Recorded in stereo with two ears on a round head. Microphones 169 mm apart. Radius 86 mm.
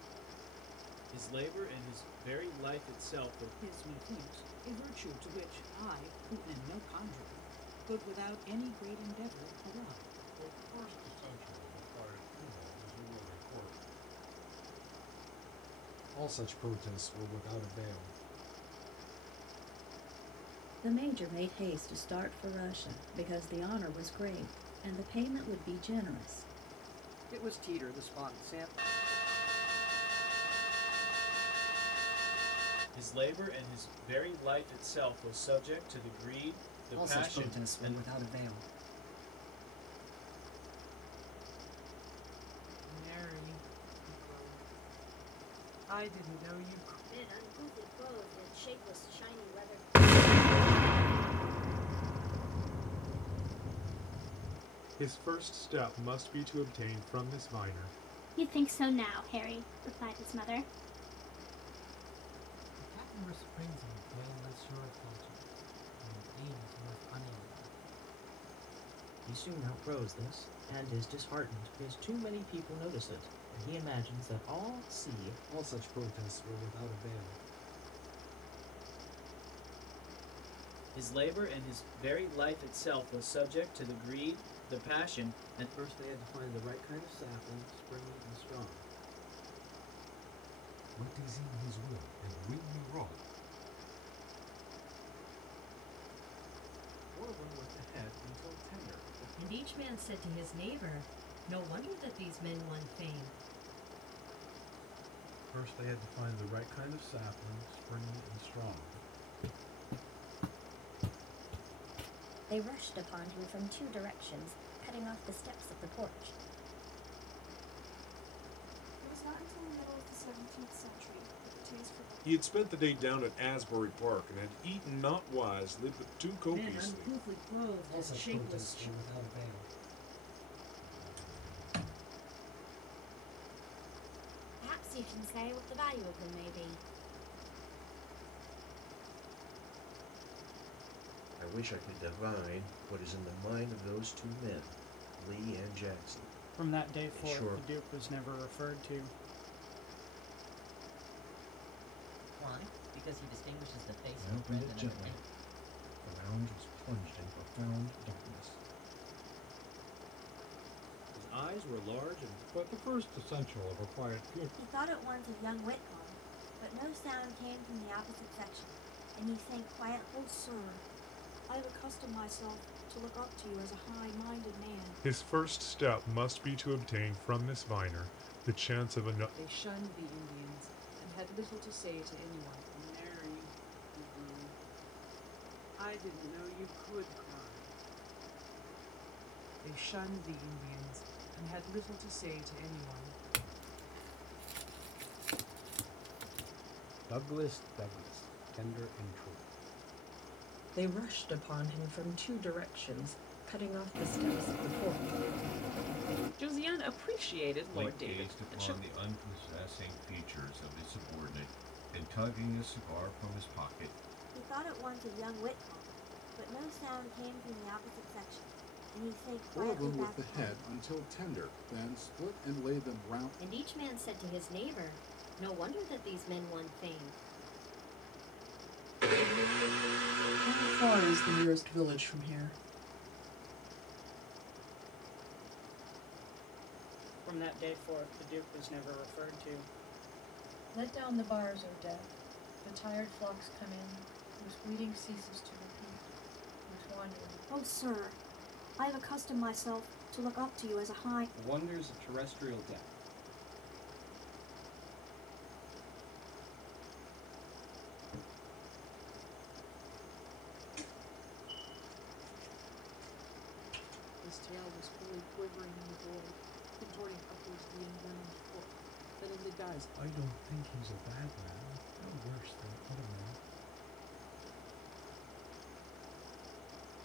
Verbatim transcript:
His labor and his very life itself were his, methinks, a virtue to which I, who am no conjurer, could without any great endeavor arrive. Well, the first essential required female is a willing court. All such protests were without avail. The major made haste to start for Russia because the honor was great and the payment would be generous. It was Teeter, the spotted sample. His labor and his very life itself was subject to the greed, the All passion, such protests were without avail. Mary, I didn't know you could. In uncouthly clothes and shapeless, shiny leather. His first step must be to obtain from Miss Viner. You think so now, Harry, replied his mother. More springs in the way less sure of fortune, and aim is more uneven. He soon outgrows this, and is disheartened because too many people notice it, and he imagines that all see. All such protests were without avail. His labor and his very life itself was subject to the greed, the passion, and first they had to find the right kind of sapling, springy and strong. What is in his will, and will you wrong? One of them was the head until tender. And each man said to his neighbor, no wonder that these men won fame. First they had to find the right kind of sapling, springy and strong. They rushed upon you from two directions, cutting off the steps of the porch. seventeenth century, he had spent the day down at Asbury Park and had eaten not wise, lived but too copiously. Men uncouthly clothed as shapeless without avail. Perhaps you can say what the value of them may be. I wish I could divine what is in the mind of those two men, Lee and Jackson. From that day forth, sure. The Duke was never referred to. Why? Because he distinguishes the face of bread and gently. The lounge was plunged in profound darkness. His eyes were large and... But the first essential of a quiet funeral. He thought at once of young Whitcomb, but no sound came from the opposite section, and he sank quietly. Oh, sir, I have accustomed myself to look up to you as a high-minded man. His first step must be to obtain from Miss Viner the chance of a... No they shunned the Indians and had little to say to anyone. Mary, mm-hmm. I didn't know you could cry. They shunned the Indians and had little to say to anyone. Douglas, Douglas, tender and true. They rushed upon him from two directions, cutting off the steps of the porch. Josiane appreciated Lord David. Gazed upon the unpossessing features of his subordinate, and tugging a cigar from his pocket. He thought at once of young Whitcomb, but no sound came from the opposite section, and he sank quietly back. Bore them with the head until tender, then split and laid them round. And each man said to his neighbor, "No wonder that these men won fame." How far is the nearest village from here? From that day forth, the Duke was never referred to. Let down the bars, O death. The tired flocks come in, whose bleating ceases to repeat, whose wandering. Oh, sir, I have accustomed myself to look up to you as a high... The wonders of terrestrial death. His tail was fully quivering in the void, contorting upwards the envenomed foot, that as it dies. I don't think he's a bad man, no worse than other men.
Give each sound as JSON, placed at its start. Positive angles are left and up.
{"t": 1.1, "sound": "a man speaking", "side_deg": -45, "distance_m": 1.1}
{"t": 3.6, "sound": "a woman speaking", "side_deg": -35, "distance_m": 0.8}
{"t": 10.4, "sound": "a man speaking", "side_deg": -50, "distance_m": 2.5}
{"t": 16.1, "sound": "a man speaking", "side_deg": 25, "distance_m": 1.1}
{"t": 20.8, "sound": "a woman speaking", "side_deg": -45, "distance_m": 1.3}
{"t": 27.3, "sound": "a man speaking", "side_deg": -10, "distance_m": 0.7}
{"t": 28.8, "sound": "an alarm", "side_deg": -25, "distance_m": 1.5}
{"t": 33.0, "sound": "a man speaking", "side_deg": -60, "distance_m": 1.6}
{"t": 37.0, "sound": "a man speaking", "side_deg": -65, "distance_m": 1.9}
{"t": 42.8, "sound": "a woman speaking", "side_deg": -15, "distance_m": 1.6}
{"t": 47.1, "sound": "a woman speaking", "side_deg": 20, "distance_m": 1.9}
{"t": 50.0, "sound": "an explosion", "side_deg": -10, "distance_m": 0.5}
{"t": 55.0, "sound": "a man speaking", "side_deg": -20, "distance_m": 0.8}
{"t": 58.4, "sound": "a woman speaking", "side_deg": 5, "distance_m": 0.9}
{"t": 62.8, "sound": "a man speaking", "side_deg": 60, "distance_m": 1.7}
{"t": 69.3, "sound": "a woman speaking", "side_deg": -20, "distance_m": 1.8}
{"t": 75.5, "sound": "a man speaking", "side_deg": -15, "distance_m": 1.1}
{"t": 81.0, "sound": "a man speaking", "side_deg": 55, "distance_m": 1.3}
{"t": 85.8, "sound": "a man speaking", "side_deg": -25, "distance_m": 1.5}
{"t": 91.0, "sound": "a man speaking", "side_deg": -55, "distance_m": 2.5}
{"t": 97.2, "sound": "a man speaking", "side_deg": -10, "distance_m": 1.4}
{"t": 99.4, "sound": "a woman speaking", "side_deg": -55, "distance_m": 2.0}
{"t": 105.5, "sound": "a man speaking", "side_deg": -50, "distance_m": 2.5}
{"t": 108.9, "sound": "footsteps", "side_deg": -75, "distance_m": 1.8}
{"t": 112.5, "sound": "a woman speaking", "side_deg": -10, "distance_m": 0.8}
{"t": 119.0, "sound": "a woman speaking", "side_deg": -30, "distance_m": 1.3}
{"t": 122.2, "sound": "a man speaking", "side_deg": 40, "distance_m": 0.9}
{"t": 126.5, "sound": "a woman speaking", "side_deg": -50, "distance_m": 1.6}
{"t": 127.9, "sound": "a man speaking", "side_deg": -45, "distance_m": 2.0}
{"t": 130.8, "sound": "a sliding door", "side_deg": -35, "distance_m": 0.6}
{"t": 134.6, "sound": "a woman speaking", "side_deg": 35, "distance_m": 1.2}
{"t": 141.4, "sound": "a man speaking", "side_deg": -50, "distance_m": 2.0}
{"t": 146.6, "sound": "a man speaking", "side_deg": 25, "distance_m": 0.9}
{"t": 152.4, "sound": "a man speaking", "side_deg": -65, "distance_m": 2.0}
{"t": 154.2, "sound": "a man speaking", "side_deg": -35, "distance_m": 1.5}
{"t": 161.2, "sound": "a man speaking", "side_deg": -35, "distance_m": 0.8}
{"t": 162.5, "sound": "a man speaking", "side_deg": -35, "distance_m": 1.1}
{"t": 164.6, "sound": "a woman speaking", "side_deg": -55, "distance_m": 2.0}
{"t": 170.1, "sound": "a woman speaking", "side_deg": 30, "distance_m": 1.2}
{"t": 175.0, "sound": "a man speaking", "side_deg": 0, "distance_m": 0.7}
{"t": 179.4, "sound": "a woman speaking", "side_deg": -25, "distance_m": 0.8}
{"t": 182.7, "sound": "a woman speaking", "side_deg": -15, "distance_m": 1.2}
{"t": 189.6, "sound": "a woman speaking", "side_deg": -15, "distance_m": 0.9}
{"t": 193.3, "sound": "a clink", "side_deg": -60, "distance_m": 0.6}
{"t": 197.1, "sound": "a man speaking", "side_deg": 5, "distance_m": 0.8}
{"t": 200.8, "sound": "a woman speaking", "side_deg": 10, "distance_m": 1.4}
{"t": 203.9, "sound": "dishes clattering", "side_deg": -5, "distance_m": 1.3}
{"t": 206.4, "sound": "a woman speaking", "side_deg": -5, "distance_m": 0.8}
{"t": 207.7, "sound": "a man speaking", "side_deg": -55, "distance_m": 2.5}
{"t": 214.3, "sound": "a woman speaking", "side_deg": -15, "distance_m": 0.7}
{"t": 219.6, "sound": "a man speaking", "side_deg": 20, "distance_m": 0.9}
{"t": 223.4, "sound": "a woman speaking", "side_deg": 25, "distance_m": 1.3}
{"t": 229.0, "sound": "a blender", "side_deg": -60, "distance_m": 1.1}
{"t": 230.4, "sound": "a woman speaking", "side_deg": -50, "distance_m": 2.5}
{"t": 237.3, "sound": "a man speaking", "side_deg": 40, "distance_m": 1.7}
{"t": 240.7, "sound": "a woman speaking", "side_deg": 20, "distance_m": 2.0}
{"t": 247.5, "sound": "a woman speaking", "side_deg": -20, "distance_m": 1.1}
{"t": 251.4, "sound": "a man speaking", "side_deg": -50, "distance_m": 1.7}
{"t": 258.1, "sound": "a crack", "side_deg": -55, "distance_m": 2.5}
{"t": 264.2, "sound": "a woman speaking", "side_deg": 20, "distance_m": 0.8}
{"t": 270.0, "sound": "a man speaking", "side_deg": -60, "distance_m": 2.5}